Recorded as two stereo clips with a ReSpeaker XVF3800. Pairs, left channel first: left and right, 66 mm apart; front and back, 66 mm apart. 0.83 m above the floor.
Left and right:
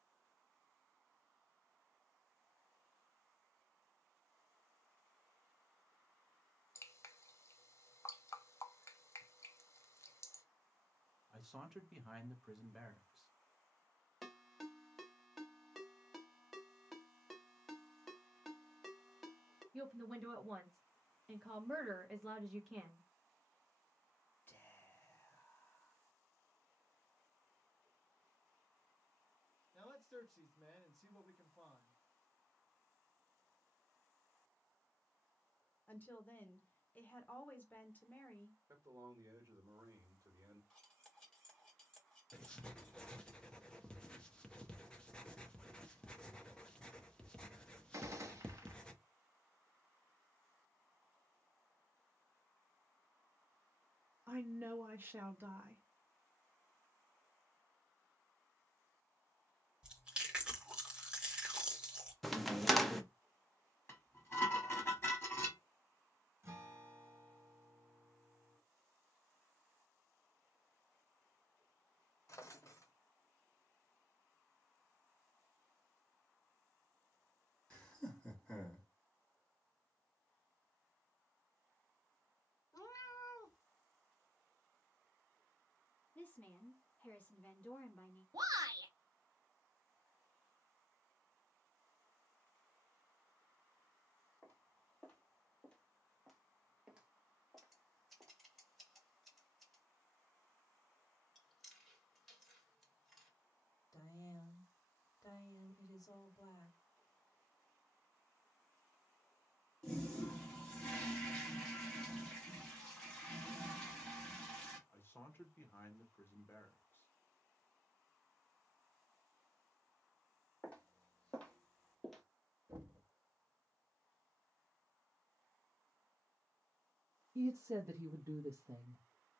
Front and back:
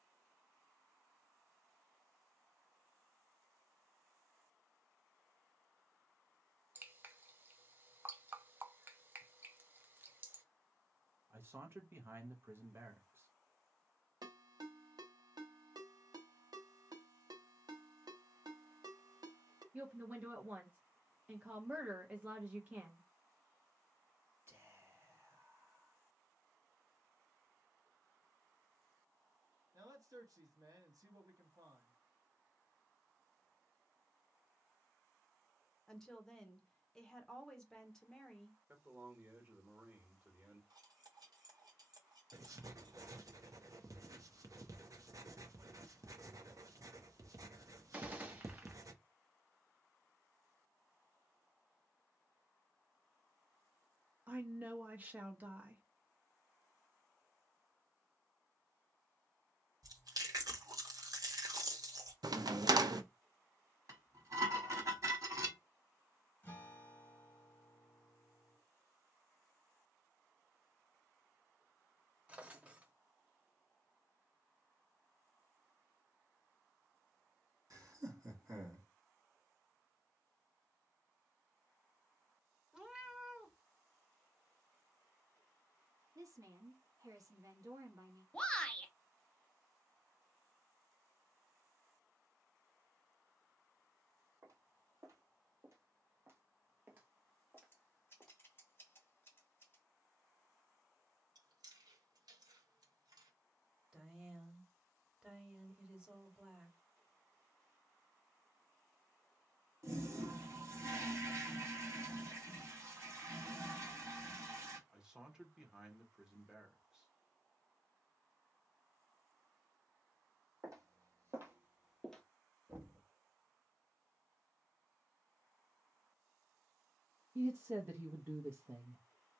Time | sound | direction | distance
6.8 | dripping | 125° left | 0.5 m
11.3 | a man speaking | 175° right | 0.7 m
14.2 | a ringtone | straight behind | 0.8 m
19.7 | a woman speaking | 175° left | 0.9 m
24.5 | whispering | 145° left | 1.6 m
29.7 | a man speaking | 175° left | 1.6 m
35.9 | a woman speaking | 75° left | 0.9 m
38.7 | a man speaking | 115° right | 1.3 m
40.7 | cutlery clinking | 170° left | 1.4 m
42.3 | writing | 165° left | 0.7 m
47.9 | a gunshot | 120° right | 0.9 m
54.3 | a woman speaking | 130° right | 1.0 m
59.8 | chewing | 165° right | 1.1 m
62.2 | a crack | straight behind | 0.5 m
63.9 | dishes clattering | 145° left | 1.6 m
66.4 | a guitar | 55° right | 1.2 m
72.3 | a drawer | 115° left | 0.8 m
77.7 | laughter | 160° left | 2.0 m
82.7 | a cat meowing | 105° left | 1.1 m
86.2 | a woman speaking | 155° left | 1.2 m
88.3 | a shout | 75° right | 1.0 m
94.4 | footsteps | 150° left | 1.6 m
97.6 | scissors | 5° left | 1.1 m
101.3 | chewing | 175° left | 1.3 m
103.9 | a woman speaking | 105° left | 1.4 m
109.8 | a toilet flushing | 160° left | 1.4 m
114.9 | a man speaking | 110° left | 1.1 m
120.6 | footsteps | 155° left | 1.6 m
122.7 | knocking | 130° right | 0.9 m
127.3 | a woman speaking | 125° right | 0.7 m